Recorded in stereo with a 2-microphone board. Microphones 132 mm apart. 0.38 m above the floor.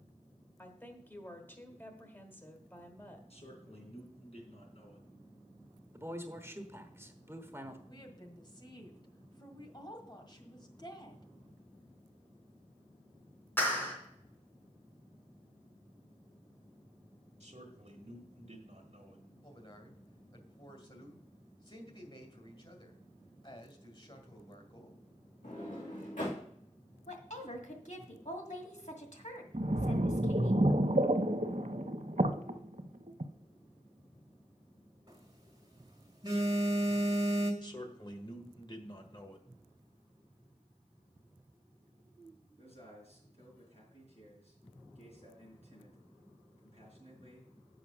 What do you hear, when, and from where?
0.6 s a woman speaking: 15° left (ahead or behind), 1.6 m
3.3 s a man speaking: 50° left (ahead or behind), 3.5 m
5.9 s a man speaking: 20° right (ahead or behind), 1.1 m
7.9 s a woman speaking: 35° left (ahead or behind), 1.7 m
13.6 s a clap: 15° left (ahead or behind), 3 m
17.4 s a man speaking: 55° right (ahead or behind), 1.6 m
19.4 s a man speaking: 45° left (ahead or behind), 2 m
25.4 s a sliding door: 80° left, 4.5 m
27.1 s a woman speaking: 70° left (ahead or behind), 2 m
29.5 s a splash: 75° right (ahead or behind), 0.7 m
35.1 s a phone buzzing: 30° right (ahead or behind), 1.8 m
37.6 s a man speaking: 35° left (ahead or behind), 1.4 m
42.6 s a man speaking: 50° left (ahead or behind), 5.5 m